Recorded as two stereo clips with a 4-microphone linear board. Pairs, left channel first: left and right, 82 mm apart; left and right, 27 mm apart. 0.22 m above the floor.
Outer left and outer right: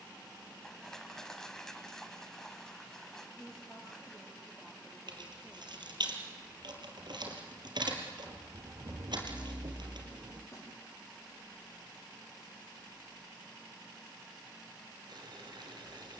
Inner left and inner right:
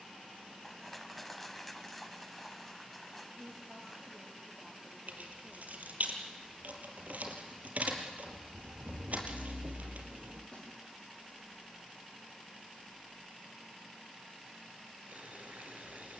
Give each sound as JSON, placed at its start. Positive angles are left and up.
{"t": 0.6, "sound": "crushing", "side_deg": 5, "distance_m": 1.0}
{"t": 3.4, "sound": "a woman speaking", "side_deg": -5, "distance_m": 8.5}
{"t": 5.1, "sound": "keys jangling", "side_deg": -65, "distance_m": 3.5}
{"t": 10.5, "sound": "a snare drum", "side_deg": 40, "distance_m": 8.0}
{"t": 15.1, "sound": "boiling", "side_deg": -60, "distance_m": 4.5}